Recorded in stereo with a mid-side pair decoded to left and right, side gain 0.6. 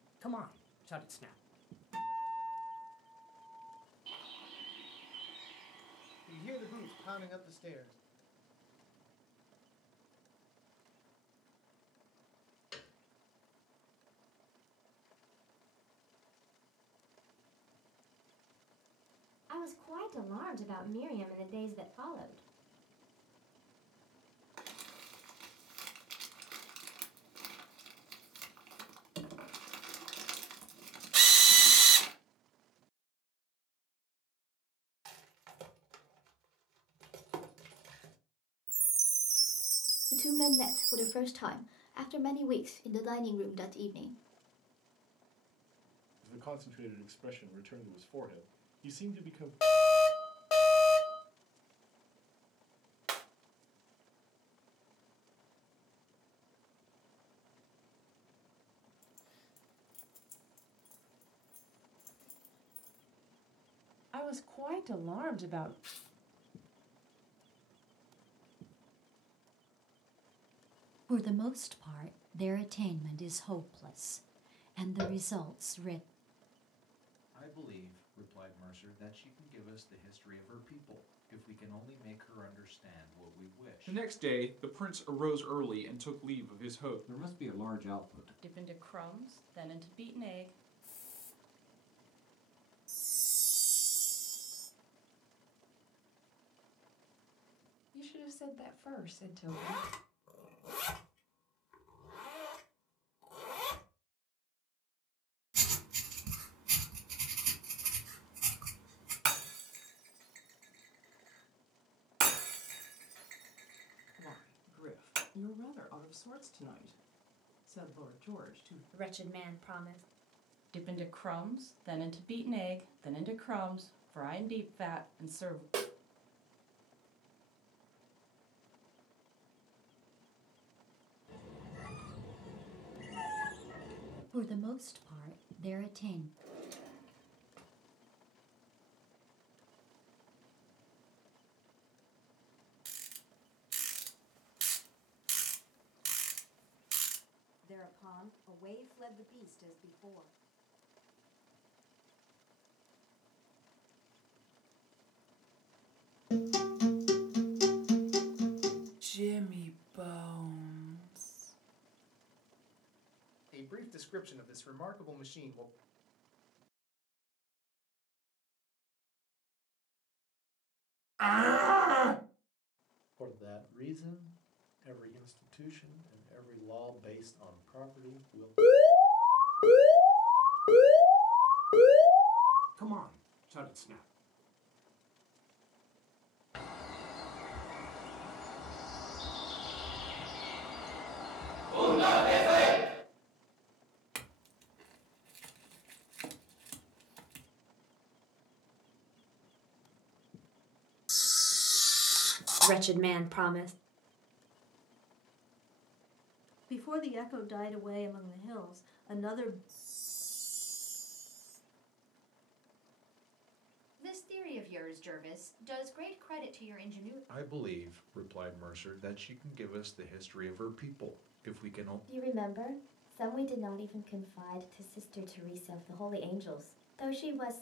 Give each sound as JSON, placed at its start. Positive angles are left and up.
{"t": 0.2, "sound": "a man speaking", "azimuth_deg": 40, "distance_m": 0.6}
{"t": 1.9, "sound": "a guitar", "azimuth_deg": -65, "distance_m": 1.1}
{"t": 4.1, "sound": "a bird", "azimuth_deg": -60, "distance_m": 0.9}
{"t": 6.3, "sound": "a man speaking", "azimuth_deg": 45, "distance_m": 0.7}
{"t": 12.7, "sound": "a piano", "azimuth_deg": 40, "distance_m": 0.5}
{"t": 19.5, "sound": "a woman speaking", "azimuth_deg": -65, "distance_m": 1.1}
{"t": 24.6, "sound": "crumpling", "azimuth_deg": -60, "distance_m": 1.0}
{"t": 31.1, "sound": "a drill", "azimuth_deg": -65, "distance_m": 0.8}
{"t": 35.0, "sound": "a rattle", "azimuth_deg": -65, "distance_m": 0.6}
{"t": 38.7, "sound": "a chime", "azimuth_deg": -65, "distance_m": 1.0}
{"t": 40.1, "sound": "a woman speaking", "azimuth_deg": 65, "distance_m": 0.6}
{"t": 46.2, "sound": "a man speaking", "azimuth_deg": -55, "distance_m": 0.8}
{"t": 49.6, "sound": "an alarm", "azimuth_deg": 65, "distance_m": 0.9}
{"t": 53.1, "sound": "breaking glass", "azimuth_deg": -55, "distance_m": 0.5}
{"t": 59.0, "sound": "keys jangling", "azimuth_deg": 45, "distance_m": 0.6}
{"t": 64.1, "sound": "a woman speaking", "azimuth_deg": -30, "distance_m": 0.5}
{"t": 65.8, "sound": "tearing paper", "azimuth_deg": 55, "distance_m": 0.7}
{"t": 71.1, "sound": "a woman speaking", "azimuth_deg": -25, "distance_m": 0.6}
{"t": 75.0, "sound": "tapping", "azimuth_deg": 60, "distance_m": 0.9}
{"t": 77.3, "sound": "a man speaking", "azimuth_deg": 50, "distance_m": 0.8}
{"t": 83.9, "sound": "a man speaking", "azimuth_deg": -50, "distance_m": 0.8}
{"t": 87.1, "sound": "a man speaking", "azimuth_deg": 60, "distance_m": 1.1}
{"t": 88.4, "sound": "a woman speaking", "azimuth_deg": -55, "distance_m": 0.6}
{"t": 90.8, "sound": "a hiss", "azimuth_deg": 60, "distance_m": 0.9}
{"t": 92.9, "sound": "a chime", "azimuth_deg": -65, "distance_m": 0.7}
{"t": 97.9, "sound": "a woman speaking", "azimuth_deg": 60, "distance_m": 0.8}
{"t": 99.5, "sound": "a zipper", "azimuth_deg": 60, "distance_m": 0.6}
{"t": 105.5, "sound": "writing", "azimuth_deg": -65, "distance_m": 1.1}
{"t": 109.2, "sound": "breaking glass", "azimuth_deg": -70, "distance_m": 1.2}
{"t": 114.2, "sound": "a woman speaking", "azimuth_deg": 60, "distance_m": 1.1}
{"t": 118.9, "sound": "a woman speaking", "azimuth_deg": -60, "distance_m": 0.7}
{"t": 120.7, "sound": "a woman speaking", "azimuth_deg": -55, "distance_m": 0.7}
{"t": 125.7, "sound": "a snare drum", "azimuth_deg": -70, "distance_m": 0.7}
{"t": 131.3, "sound": "a squeak", "azimuth_deg": 55, "distance_m": 0.9}
{"t": 134.3, "sound": "a woman speaking", "azimuth_deg": -25, "distance_m": 0.5}
{"t": 136.4, "sound": "a drawer", "azimuth_deg": -70, "distance_m": 0.8}
{"t": 142.8, "sound": "a rattle", "azimuth_deg": -55, "distance_m": 0.7}
{"t": 147.6, "sound": "a woman speaking", "azimuth_deg": 55, "distance_m": 0.9}
{"t": 156.3, "sound": "a guitar", "azimuth_deg": 70, "distance_m": 1.0}
{"t": 159.0, "sound": "a woman speaking", "azimuth_deg": -55, "distance_m": 0.7}
{"t": 163.5, "sound": "a man speaking", "azimuth_deg": 60, "distance_m": 0.7}
{"t": 171.2, "sound": "a shout", "azimuth_deg": -60, "distance_m": 1.1}
{"t": 173.2, "sound": "a man speaking", "azimuth_deg": 60, "distance_m": 0.7}
{"t": 178.6, "sound": "an alarm", "azimuth_deg": 65, "distance_m": 0.8}
{"t": 182.8, "sound": "a man speaking", "azimuth_deg": -60, "distance_m": 0.9}
{"t": 186.5, "sound": "a bird", "azimuth_deg": 50, "distance_m": 0.7}
{"t": 191.7, "sound": "a shout", "azimuth_deg": -65, "distance_m": 1.1}
{"t": 194.2, "sound": "a clink", "azimuth_deg": -50, "distance_m": 0.8}
{"t": 201.1, "sound": "a camera shutter", "azimuth_deg": 15, "distance_m": 0.5}
{"t": 202.6, "sound": "a woman speaking", "azimuth_deg": -65, "distance_m": 0.6}
{"t": 206.7, "sound": "a woman speaking", "azimuth_deg": 40, "distance_m": 0.7}
{"t": 209.7, "sound": "a chime", "azimuth_deg": -60, "distance_m": 1.1}
{"t": 214.0, "sound": "a woman speaking", "azimuth_deg": -70, "distance_m": 1.0}
{"t": 217.3, "sound": "a man speaking", "azimuth_deg": -60, "distance_m": 0.6}
{"t": 222.1, "sound": "a woman speaking", "azimuth_deg": 60, "distance_m": 0.9}